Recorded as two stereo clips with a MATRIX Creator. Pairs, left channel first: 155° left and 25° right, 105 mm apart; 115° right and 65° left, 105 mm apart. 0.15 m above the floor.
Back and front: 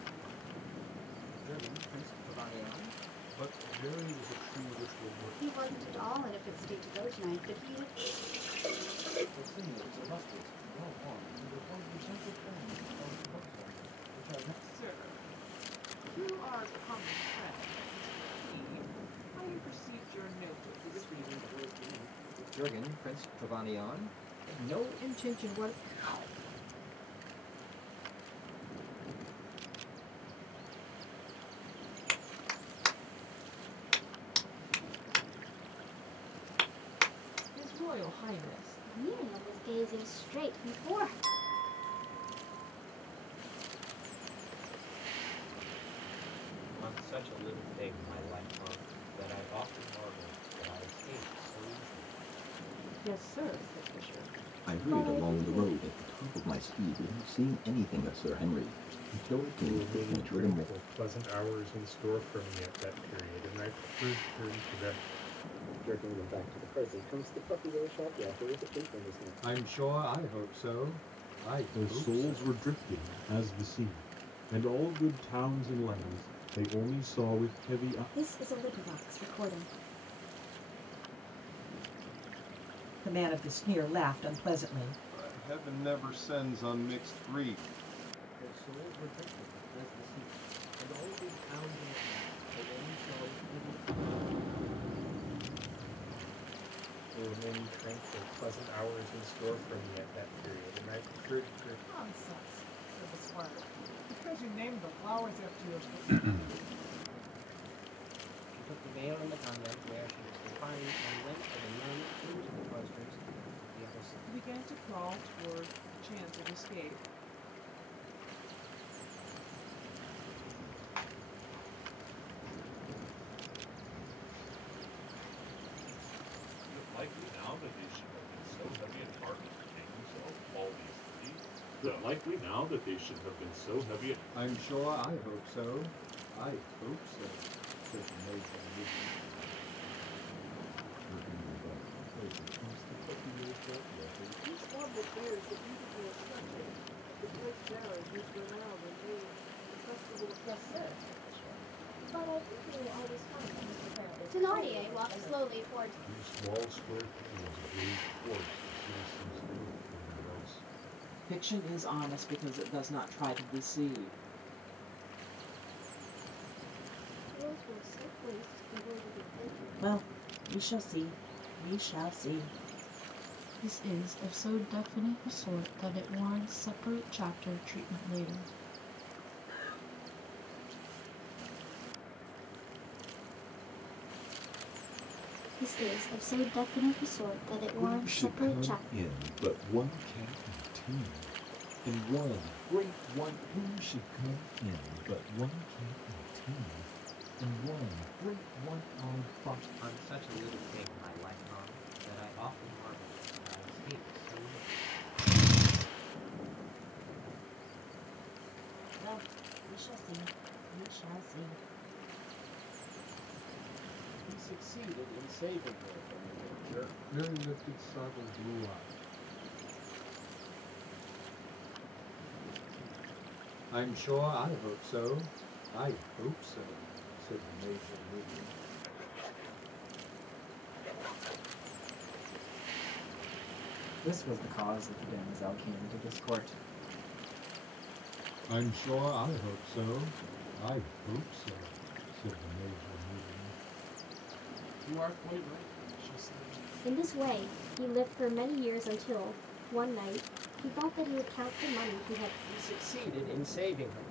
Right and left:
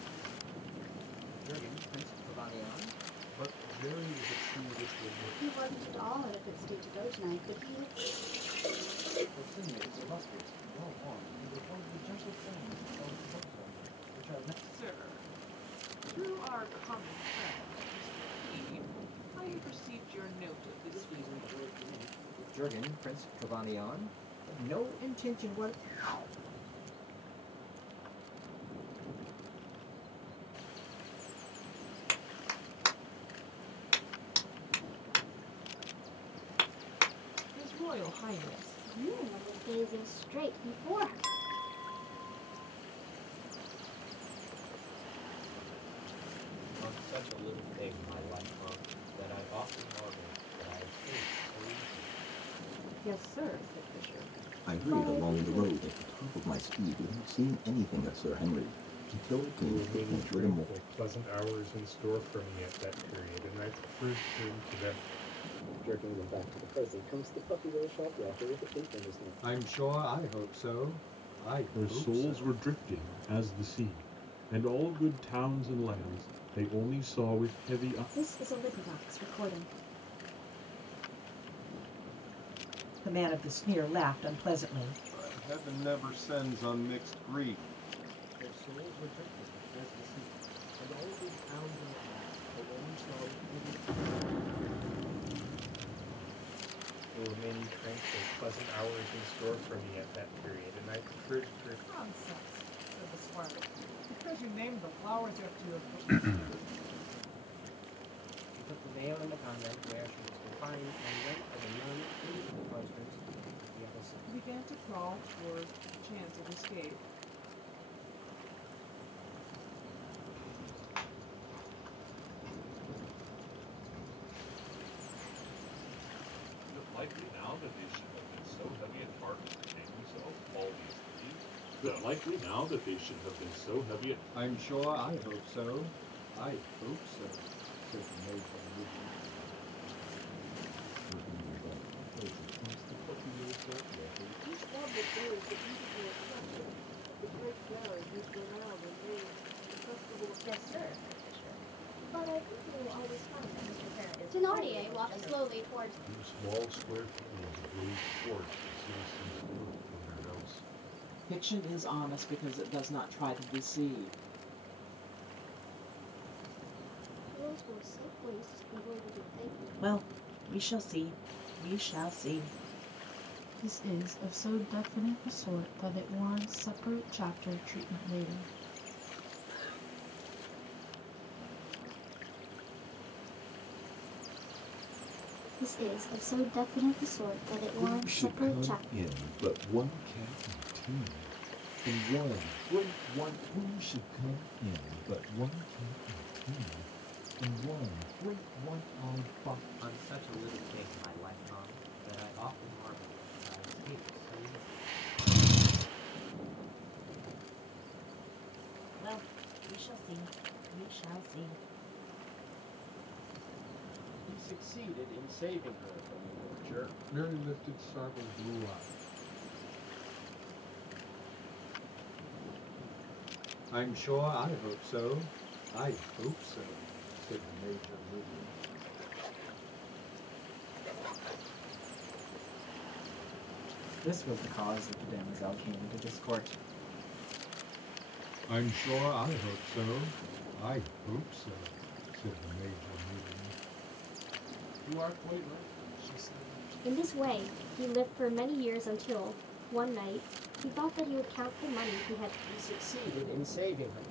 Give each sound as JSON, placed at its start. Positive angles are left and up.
{"t": 1.4, "sound": "a man speaking", "azimuth_deg": -45, "distance_m": 1.1}
{"t": 3.3, "sound": "a man speaking", "azimuth_deg": 105, "distance_m": 1.3}
{"t": 5.4, "sound": "a woman speaking", "azimuth_deg": 60, "distance_m": 1.4}
{"t": 8.0, "sound": "a running tap", "azimuth_deg": -105, "distance_m": 2.0}
{"t": 9.3, "sound": "a man speaking", "azimuth_deg": -65, "distance_m": 2.0}
{"t": 14.6, "sound": "a woman speaking", "azimuth_deg": 140, "distance_m": 1.2}
{"t": 20.9, "sound": "a man speaking", "azimuth_deg": -95, "distance_m": 2.0}
{"t": 22.5, "sound": "a man speaking", "azimuth_deg": -95, "distance_m": 1.6}
{"t": 25.8, "sound": "a whoosh", "azimuth_deg": -50, "distance_m": 1.7}
{"t": 32.1, "sound": "a clap", "azimuth_deg": 80, "distance_m": 1.3}
{"t": 37.5, "sound": "a woman speaking", "azimuth_deg": -35, "distance_m": 1.8}
{"t": 38.9, "sound": "a woman speaking", "azimuth_deg": 75, "distance_m": 1.1}
{"t": 41.2, "sound": "a clink", "azimuth_deg": -15, "distance_m": 0.9}
{"t": 46.8, "sound": "a man speaking", "azimuth_deg": -100, "distance_m": 2.5}
{"t": 53.0, "sound": "a woman speaking", "azimuth_deg": -110, "distance_m": 1.5}
{"t": 54.7, "sound": "a man speaking", "azimuth_deg": -135, "distance_m": 1.3}
{"t": 59.6, "sound": "a man speaking", "azimuth_deg": -125, "distance_m": 1.9}
{"t": 65.8, "sound": "a man speaking", "azimuth_deg": -95, "distance_m": 2.5}
{"t": 69.4, "sound": "a man speaking", "azimuth_deg": -80, "distance_m": 1.6}
{"t": 71.7, "sound": "a man speaking", "azimuth_deg": 155, "distance_m": 1.9}
{"t": 78.2, "sound": "a woman speaking", "azimuth_deg": -80, "distance_m": 1.3}
{"t": 83.0, "sound": "a man speaking", "azimuth_deg": 25, "distance_m": 1.2}
{"t": 85.1, "sound": "a man speaking", "azimuth_deg": -90, "distance_m": 1.0}
{"t": 88.4, "sound": "a man speaking", "azimuth_deg": -90, "distance_m": 1.7}
{"t": 93.9, "sound": "an explosion", "azimuth_deg": -35, "distance_m": 0.5}
{"t": 97.1, "sound": "a man speaking", "azimuth_deg": 140, "distance_m": 1.4}
{"t": 101.9, "sound": "a woman speaking", "azimuth_deg": -160, "distance_m": 1.2}
{"t": 106.1, "sound": "throat clearing", "azimuth_deg": -30, "distance_m": 0.6}
{"t": 108.5, "sound": "a man speaking", "azimuth_deg": -90, "distance_m": 1.6}
{"t": 114.3, "sound": "a woman speaking", "azimuth_deg": -125, "distance_m": 1.4}
{"t": 120.3, "sound": "ticking", "azimuth_deg": 10, "distance_m": 1.2}
{"t": 126.7, "sound": "a man speaking", "azimuth_deg": -80, "distance_m": 2.5}
{"t": 131.8, "sound": "a man speaking", "azimuth_deg": -85, "distance_m": 2.5}
{"t": 134.3, "sound": "a man speaking", "azimuth_deg": 180, "distance_m": 1.1}
{"t": 141.1, "sound": "a man speaking", "azimuth_deg": -125, "distance_m": 1.9}
{"t": 144.4, "sound": "a woman speaking", "azimuth_deg": -105, "distance_m": 2.0}
{"t": 150.4, "sound": "a woman speaking", "azimuth_deg": -170, "distance_m": 2.0}
{"t": 154.3, "sound": "a woman speaking", "azimuth_deg": -70, "distance_m": 1.8}
{"t": 156.1, "sound": "a man speaking", "azimuth_deg": -175, "distance_m": 2.0}
{"t": 161.3, "sound": "a woman speaking", "azimuth_deg": -100, "distance_m": 1.8}
{"t": 167.3, "sound": "a woman speaking", "azimuth_deg": -15, "distance_m": 1.0}
{"t": 169.8, "sound": "a woman speaking", "azimuth_deg": 160, "distance_m": 1.5}
{"t": 173.6, "sound": "a woman speaking", "azimuth_deg": -95, "distance_m": 1.1}
{"t": 179.5, "sound": "breathing", "azimuth_deg": -145, "distance_m": 1.1}
{"t": 185.6, "sound": "a woman speaking", "azimuth_deg": 90, "distance_m": 1.2}
{"t": 187.8, "sound": "a man speaking", "azimuth_deg": 100, "distance_m": 1.1}
{"t": 193.5, "sound": "a man speaking", "azimuth_deg": -130, "distance_m": 2.0}
{"t": 199.8, "sound": "a man speaking", "azimuth_deg": 40, "distance_m": 1.3}
{"t": 205.2, "sound": "a drill", "azimuth_deg": 55, "distance_m": 0.8}
{"t": 209.0, "sound": "a woman speaking", "azimuth_deg": -40, "distance_m": 1.3}
{"t": 214.3, "sound": "a man speaking", "azimuth_deg": -45, "distance_m": 2.0}
{"t": 217.1, "sound": "a man speaking", "azimuth_deg": 140, "distance_m": 1.6}
{"t": 223.7, "sound": "a man speaking", "azimuth_deg": -65, "distance_m": 1.9}
{"t": 228.8, "sound": "a zipper", "azimuth_deg": -130, "distance_m": 1.9}
{"t": 234.0, "sound": "a man speaking", "azimuth_deg": -160, "distance_m": 1.6}
{"t": 238.5, "sound": "a man speaking", "azimuth_deg": 170, "distance_m": 2.0}
{"t": 244.9, "sound": "a man speaking", "azimuth_deg": -125, "distance_m": 1.4}
{"t": 246.8, "sound": "a woman speaking", "azimuth_deg": -25, "distance_m": 1.7}
{"t": 252.5, "sound": "a man speaking", "azimuth_deg": 55, "distance_m": 1.2}